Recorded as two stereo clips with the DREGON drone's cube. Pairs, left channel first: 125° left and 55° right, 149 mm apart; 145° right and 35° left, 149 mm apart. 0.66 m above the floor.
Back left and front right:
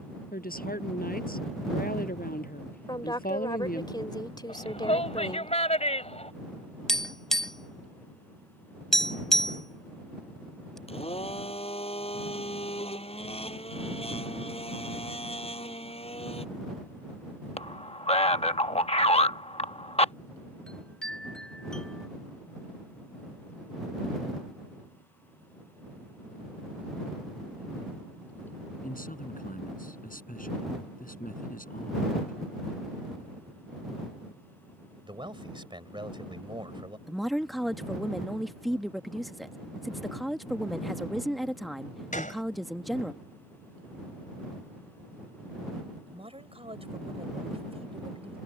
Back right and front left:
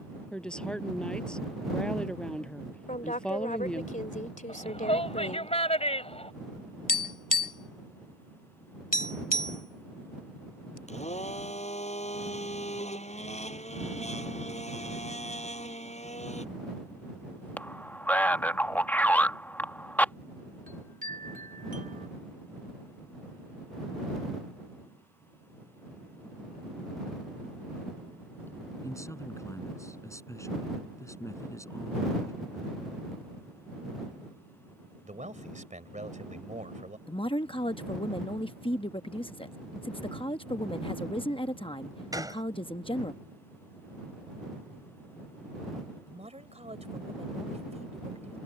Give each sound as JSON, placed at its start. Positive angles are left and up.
{"t": 0.3, "sound": "a woman speaking", "azimuth_deg": 130}
{"t": 2.9, "sound": "a woman speaking", "azimuth_deg": -175}
{"t": 4.5, "sound": "a shout", "azimuth_deg": 170}
{"t": 6.9, "sound": "tapping", "azimuth_deg": -150}
{"t": 10.9, "sound": "a blender", "azimuth_deg": 175}
{"t": 17.6, "sound": "a man speaking", "azimuth_deg": 140}
{"t": 20.7, "sound": "a chime", "azimuth_deg": 40}
{"t": 28.8, "sound": "a man speaking", "azimuth_deg": 145}
{"t": 35.0, "sound": "a man speaking", "azimuth_deg": 0}
{"t": 37.1, "sound": "a woman speaking", "azimuth_deg": -145}
{"t": 42.1, "sound": "a gunshot", "azimuth_deg": 100}
{"t": 46.1, "sound": "a woman speaking", "azimuth_deg": -10}